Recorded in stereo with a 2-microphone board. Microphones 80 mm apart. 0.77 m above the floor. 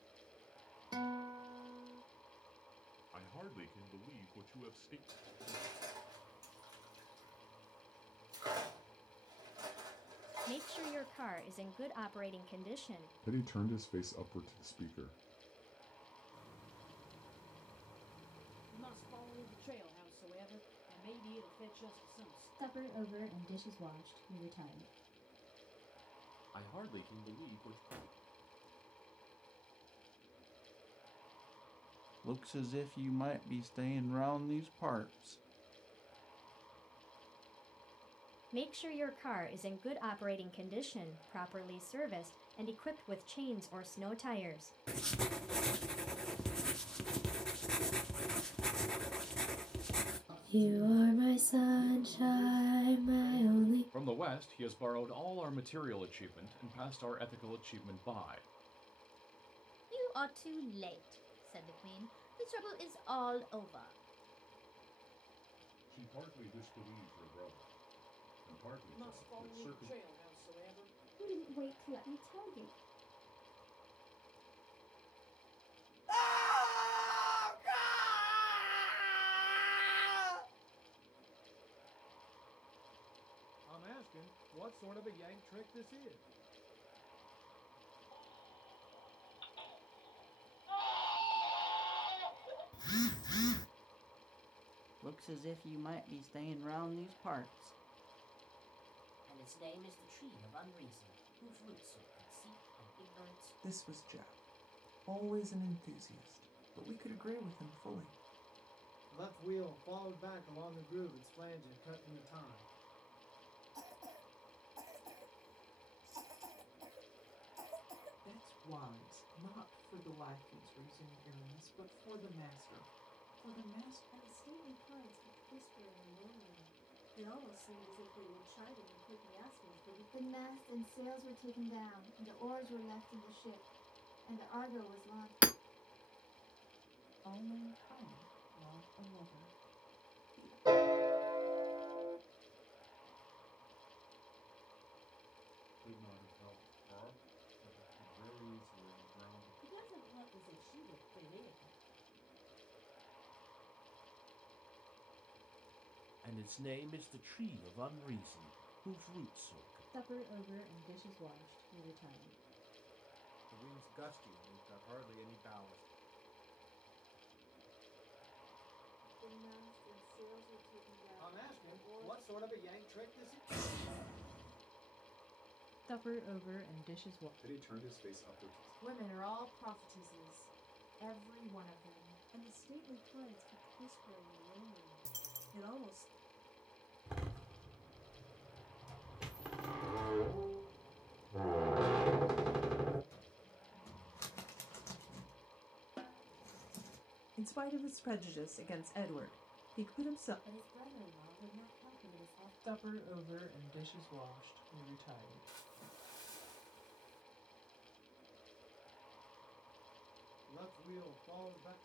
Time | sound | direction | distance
0.9 | a guitar | 55° right (ahead or behind) | 0.6 m
3.1 | a man speaking | 10° left (ahead or behind) | 0.8 m
5.1 | cutlery clinking | 50° right (ahead or behind) | 1.1 m
10.5 | a woman speaking | centre (ahead or behind) | 0.6 m
13.2 | a man speaking | 45° left (ahead or behind) | 0.5 m
16.3 | a hiss | 35° left (ahead or behind) | 1.7 m
18.7 | a woman speaking | 15° left (ahead or behind) | 1.1 m
22.6 | a woman speaking | 55° right (ahead or behind) | 1.7 m
26.5 | a man speaking | 65° left (ahead or behind) | 0.9 m
27.9 | a gunshot | 20° right (ahead or behind) | 0.6 m
32.2 | a man speaking | centre (ahead or behind) | 0.5 m
38.5 | a woman speaking | 5° left (ahead or behind) | 0.8 m
44.9 | writing | 5° left (ahead or behind) | 0.7 m
50.3 | singing | 65° right (ahead or behind) | 1.3 m
53.9 | a man speaking | 15° left (ahead or behind) | 0.8 m
59.9 | a woman speaking | 10° left (ahead or behind) | 0.7 m
65.9 | a man speaking | 45° left (ahead or behind) | 1.1 m
68.9 | a woman speaking | 25° left (ahead or behind) | 2.5 m
71.2 | a woman speaking | 20° left (ahead or behind) | 1.0 m
76.1 | a scream | 35° left (ahead or behind) | 2 m
83.7 | a man speaking | 15° left (ahead or behind) | 0.6 m
88.1 | a baby crying | 85° left | 1.4 m
92.7 | a phone buzzing | 55° left (ahead or behind) | 0.6 m
95.0 | a man speaking | 5° right (ahead or behind) | 0.6 m
99.3 | a man speaking | 10° left (ahead or behind) | 2 m
103.6 | a woman speaking | 35° right (ahead or behind) | 1.0 m
109.1 | a man speaking | 45° left (ahead or behind) | 1.8 m
113.8 | a cough | 45° right (ahead or behind) | 0.8 m
118.2 | a woman speaking | 60° left (ahead or behind) | 2.5 m
124.1 | a woman speaking | 30° left (ahead or behind) | 1.3 m
130.1 | a woman speaking | 65° left (ahead or behind) | 2.5 m
135.4 | hammering | 15° right (ahead or behind) | 0.6 m
137.2 | a woman speaking | 65° left (ahead or behind) | 1.8 m
140.7 | a piano | 55° right (ahead or behind) | 0.7 m
145.8 | a man speaking | 55° left (ahead or behind) | 1.3 m
149.6 | a woman speaking | 50° left (ahead or behind) | 1.5 m
156.2 | a man speaking | 20° right (ahead or behind) | 0.6 m
159.9 | a woman speaking | 45° right (ahead or behind) | 0.7 m
163.5 | a man speaking | 25° right (ahead or behind) | 0.9 m
169.2 | a woman speaking | 70° right (ahead or behind) | 1.9 m
171.2 | a man speaking | 50° left (ahead or behind) | 2 m
173.5 | an explosion | 35° left (ahead or behind) | 2.5 m
175.9 | a woman speaking | 15° left (ahead or behind) | 0.5 m
177.4 | a man speaking | 15° right (ahead or behind) | 1.8 m
178.8 | a woman speaking | 10° left (ahead or behind) | 2.5 m
182.3 | a woman speaking | 35° right (ahead or behind) | 1.2 m
185.1 | a dropped coin | 40° right (ahead or behind) | 0.6 m
187.1 | a door slam | 5° right (ahead or behind) | 1.4 m
193.1 | a cupboard door | 35° left (ahead or behind) | 1.0 m
196.0 | a snare drum | 5° right (ahead or behind) | 0.9 m
197.4 | a woman speaking | 30° left (ahead or behind) | 0.9 m
200.4 | a woman speaking | 65° right (ahead or behind) | 1.8 m
202.6 | a woman speaking | 65° right (ahead or behind) | 1.7 m
205.5 | a splash | 50° left (ahead or behind) | 2 m
210.5 | a man speaking | 45° left (ahead or behind) | 1.4 m